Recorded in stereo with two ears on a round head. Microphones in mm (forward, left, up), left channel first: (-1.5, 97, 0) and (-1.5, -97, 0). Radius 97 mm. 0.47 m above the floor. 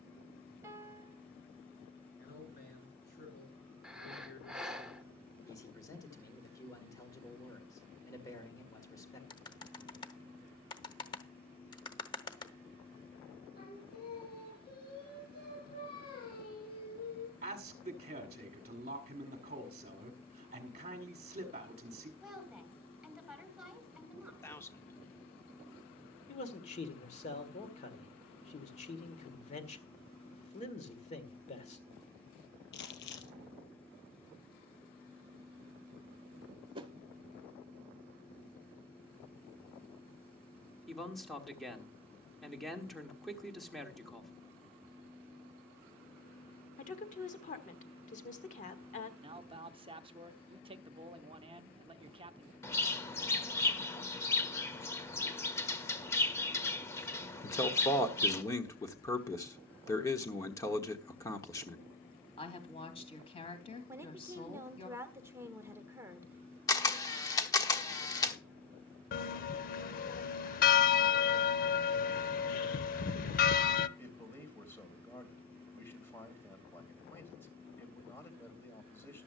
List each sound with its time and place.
0.6 s a piano: 15° right (ahead or behind), 1.6 m
2.2 s a man speaking: 45° left (ahead or behind), 6.5 m
3.8 s breathing: 5° right (ahead or behind), 1.1 m
5.5 s a man speaking: 15° left (ahead or behind), 1.9 m
9.3 s typing on a keyboard: 20° left (ahead or behind), 1.0 m
13.6 s singing: 45° left (ahead or behind), 4.5 m
17.4 s a man speaking: 30° right (ahead or behind), 1.6 m
22.2 s a woman speaking: 5° right (ahead or behind), 3 m
24.4 s a man speaking: 10° left (ahead or behind), 0.8 m
26.3 s a man speaking: 30° left (ahead or behind), 1.8 m
32.7 s crumpling: 55° left (ahead or behind), 1.8 m
36.8 s a whoosh: 20° right (ahead or behind), 0.5 m
40.9 s a man speaking: centre (ahead or behind), 1.4 m
46.8 s a woman speaking: 35° left (ahead or behind), 1.4 m
49.2 s a man speaking: 25° right (ahead or behind), 0.7 m
52.6 s a bird: 15° left (ahead or behind), 1.3 m
57.4 s a man speaking: 15° left (ahead or behind), 1.3 m
62.4 s a woman speaking: 25° left (ahead or behind), 2.5 m
63.9 s a woman speaking: 15° right (ahead or behind), 1.0 m
66.7 s a camera shutter: 15° left (ahead or behind), 1.2 m
69.1 s a bell: 40° left (ahead or behind), 0.6 m
74.0 s a man speaking: 10° left (ahead or behind), 2.5 m